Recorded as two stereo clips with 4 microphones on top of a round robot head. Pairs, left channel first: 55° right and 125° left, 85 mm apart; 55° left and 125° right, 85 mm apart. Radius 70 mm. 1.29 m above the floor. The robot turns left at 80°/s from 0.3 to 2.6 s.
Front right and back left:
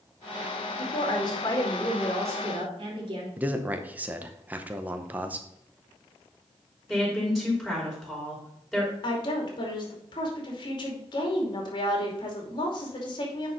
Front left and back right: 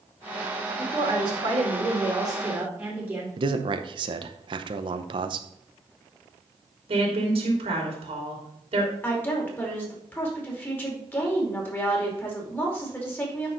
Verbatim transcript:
Before I was quite a meeting, they all stood up and began. It isn't right, he said, after a long pause. They had been too proud of Paul. Their I don't, but it is the prospect of future gain, not the reality of present losses, that has taken me off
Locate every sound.
0.8 s a woman speaking: 55° right, 3.5 m; by 3.3 s 160° left, 3.5 m
3.4 s a man speaking: 160° right, 0.8 m
6.9 s a woman speaking: 145° right, 3 m
9.0 s a woman speaking: 15° right, 2.5 m